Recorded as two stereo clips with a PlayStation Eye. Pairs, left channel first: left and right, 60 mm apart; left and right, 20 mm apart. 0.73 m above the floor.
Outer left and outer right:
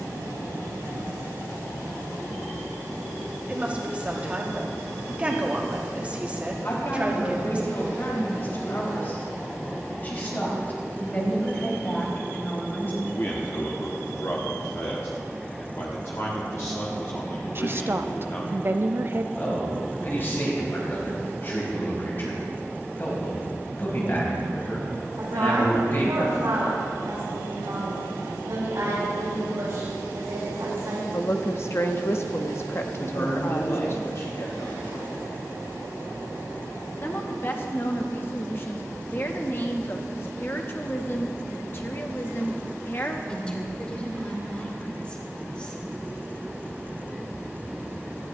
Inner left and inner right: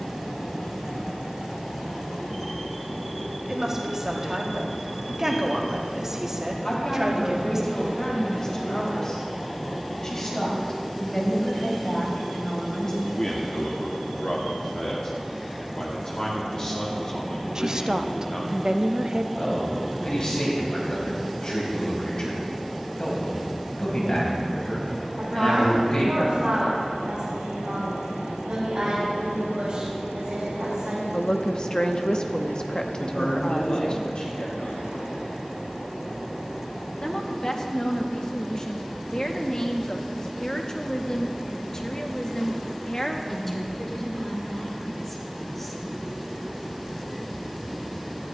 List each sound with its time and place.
3.5 s a woman speaking: 20° right (ahead or behind), 1.7 m
6.6 s a woman speaking: 55° left (ahead or behind), 4 m
10.0 s a woman speaking: 30° left (ahead or behind), 4 m
13.0 s a man speaking: 50° left (ahead or behind), 1.5 m
17.6 s a woman speaking: 40° right (ahead or behind), 0.7 m
19.4 s a man speaking: 40° left (ahead or behind), 4 m
25.2 s a woman speaking: 75° right (ahead or behind), 3.5 m
31.1 s a woman speaking: 45° left (ahead or behind), 0.9 m
33.0 s a man speaking: 55° left (ahead or behind), 4 m
37.0 s a woman speaking: 40° left (ahead or behind), 1.2 m
43.3 s a woman speaking: 20° left (ahead or behind), 2 m